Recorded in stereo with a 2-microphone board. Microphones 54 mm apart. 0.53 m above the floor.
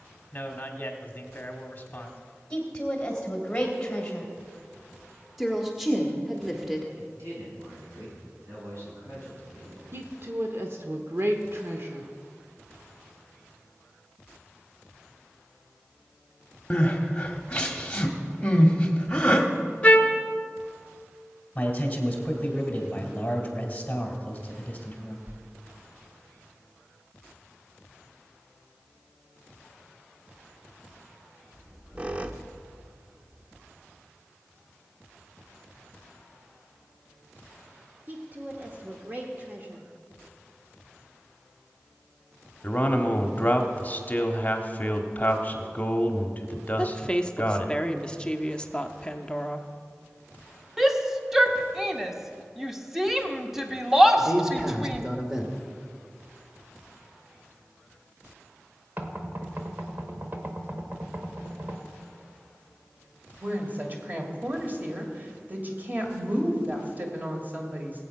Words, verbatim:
Keep to it as to a great treasure. Cyril's chin had lifted. I did, Marjorie. That was incredibly. Keep to it as to a great treasure. My attention was quickly riveted by a large red star close to the distant room. Keep to it as to a great treasure. Geronimo dropped the still half-filled pouch of gold into the dust. That face looks very mischievous, thought Pandora. Mister Penis, you seem to be lost Days between... without event. We're in such cramped quarters here that you can't move without stepping on somebody's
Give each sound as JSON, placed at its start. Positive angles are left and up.
{"t": 0.3, "sound": "a man speaking", "side_deg": 35, "distance_m": 1.5}
{"t": 2.5, "sound": "a woman speaking", "side_deg": 20, "distance_m": 3.0}
{"t": 5.4, "sound": "a woman speaking", "side_deg": -5, "distance_m": 1.2}
{"t": 7.0, "sound": "a man speaking", "side_deg": -70, "distance_m": 6.0}
{"t": 9.9, "sound": "a woman speaking", "side_deg": -50, "distance_m": 1.0}
{"t": 16.7, "sound": "crying", "side_deg": 20, "distance_m": 1.3}
{"t": 19.8, "sound": "a trumpet", "side_deg": 25, "distance_m": 0.9}
{"t": 21.6, "sound": "a man speaking", "side_deg": 30, "distance_m": 2.0}
{"t": 25.3, "sound": "a whoosh", "side_deg": -40, "distance_m": 0.7}
{"t": 31.5, "sound": "a squeak", "side_deg": -25, "distance_m": 0.6}
{"t": 38.1, "sound": "a woman speaking", "side_deg": -35, "distance_m": 1.2}
{"t": 42.6, "sound": "a man speaking", "side_deg": 35, "distance_m": 1.1}
{"t": 46.8, "sound": "a woman speaking", "side_deg": 20, "distance_m": 0.7}
{"t": 50.8, "sound": "a shout", "side_deg": -5, "distance_m": 1.1}
{"t": 54.2, "sound": "a man speaking", "side_deg": -10, "distance_m": 1.6}
{"t": 59.0, "sound": "knocking", "side_deg": -40, "distance_m": 1.3}
{"t": 63.4, "sound": "a woman speaking", "side_deg": -35, "distance_m": 2.0}